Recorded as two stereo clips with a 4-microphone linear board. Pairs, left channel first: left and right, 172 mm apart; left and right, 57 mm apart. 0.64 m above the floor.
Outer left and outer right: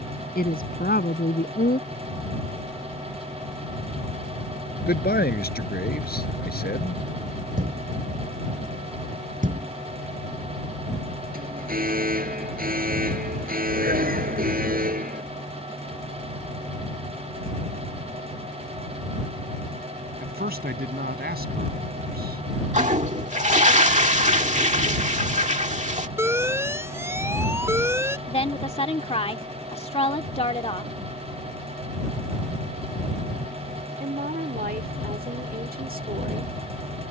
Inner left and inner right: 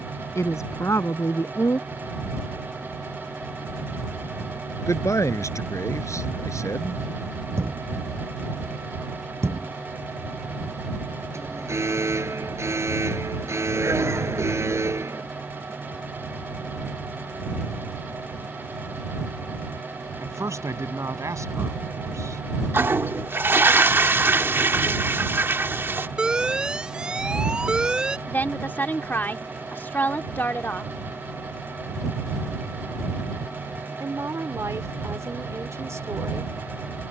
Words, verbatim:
It is probably the only... "Goodbye, Mister Graves," I said. At first I did not ask for orders. Then, with a sudden cry, Estrella darted off. A modern life as in an ancient story.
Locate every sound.
0.3 s a woman speaking: 70° left (ahead or behind); by 1.8 s 75° left (ahead or behind)
4.9 s a man speaking: 75° left (ahead or behind)
7.6 s a thud: 60° right (ahead or behind)
11.3 s an alarm: 65° right (ahead or behind)
20.2 s a man speaking: 80° right
22.7 s a toilet flushing: 50° right (ahead or behind)
26.2 s an alarm: 15° right (ahead or behind)
28.3 s a woman speaking: 40° left (ahead or behind)
34.0 s a woman speaking: 65° right (ahead or behind)